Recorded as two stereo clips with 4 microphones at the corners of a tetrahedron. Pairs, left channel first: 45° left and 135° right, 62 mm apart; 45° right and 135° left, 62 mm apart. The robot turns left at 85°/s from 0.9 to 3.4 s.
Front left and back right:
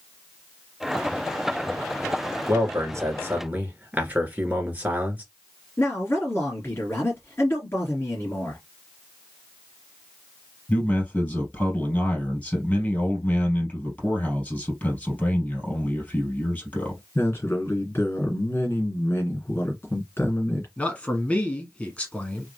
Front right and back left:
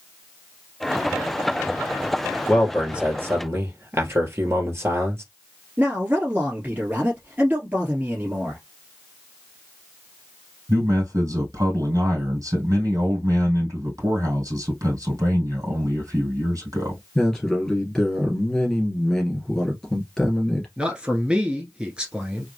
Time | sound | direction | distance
2.5 | a man speaking | 115° right | 2 m
5.8 | a man speaking | 80° left | 2 m
10.7 | a man speaking | 110° left | 3 m
17.1 | a man speaking | 35° left | 2 m
20.8 | a man speaking | 85° left | 1.1 m